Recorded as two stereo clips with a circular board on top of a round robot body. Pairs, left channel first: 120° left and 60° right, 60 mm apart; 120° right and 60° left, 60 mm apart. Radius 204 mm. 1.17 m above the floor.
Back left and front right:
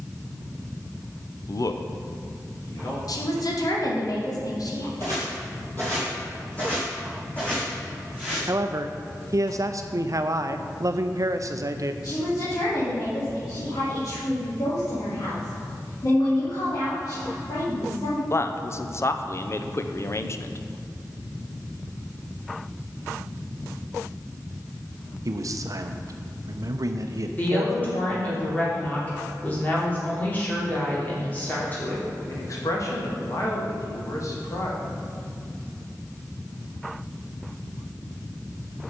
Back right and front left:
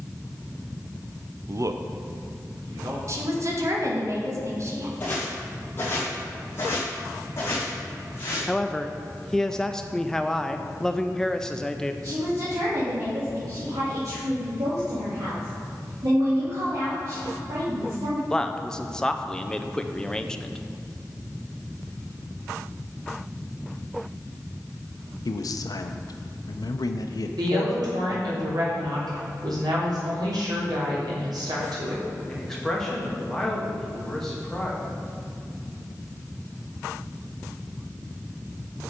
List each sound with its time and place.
1.5 s a man speaking: 95° left, 0.7 m; by 3.0 s 85° left, 3 m
3.1 s a woman speaking: 100° left, 2 m
5.0 s footsteps: 175° left, 1.7 m; by 8.5 s 170° right, 4.5 m
8.5 s a man speaking: 40° right, 0.6 m
12.0 s a woman speaking: 90° left, 3 m
18.3 s a man speaking: 160° left, 0.8 m
25.2 s a man speaking: 95° right, 0.6 m
27.4 s a woman speaking: 55° left, 3 m
32.3 s a man speaking: 155° left, 2.5 m